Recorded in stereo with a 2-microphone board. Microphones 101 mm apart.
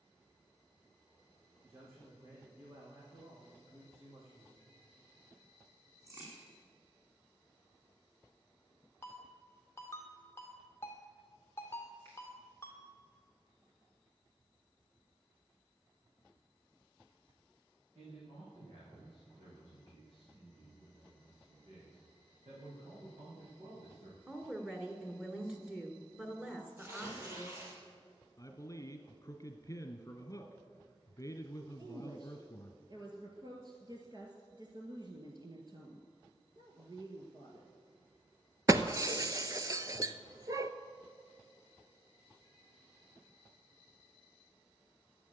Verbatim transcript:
And it often happens, there was a case in the days, that when called upon to quell this thirst, all were ready and willing to do, but alas, the obstacles. I believe a crooked pin for a hook, baited with a vile earthworm. There was reproach, disgust, disillusionment in her tone. Not really, Father.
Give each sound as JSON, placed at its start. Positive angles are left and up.
{"t": 1.6, "sound": "a man speaking", "side_deg": -35, "distance_m": 5.5}
{"t": 6.1, "sound": "a crack", "side_deg": -30, "distance_m": 6.5}
{"t": 9.0, "sound": "a ringtone", "side_deg": 25, "distance_m": 2.0}
{"t": 12.1, "sound": "a finger snap", "side_deg": -55, "distance_m": 6.5}
{"t": 17.9, "sound": "a man speaking", "side_deg": -65, "distance_m": 6.0}
{"t": 24.3, "sound": "a woman speaking", "side_deg": -10, "distance_m": 1.7}
{"t": 26.8, "sound": "tearing paper", "side_deg": -25, "distance_m": 3.0}
{"t": 28.4, "sound": "a man speaking", "side_deg": 30, "distance_m": 1.5}
{"t": 31.8, "sound": "a woman speaking", "side_deg": -45, "distance_m": 1.8}
{"t": 38.7, "sound": "breaking glass", "side_deg": -35, "distance_m": 0.6}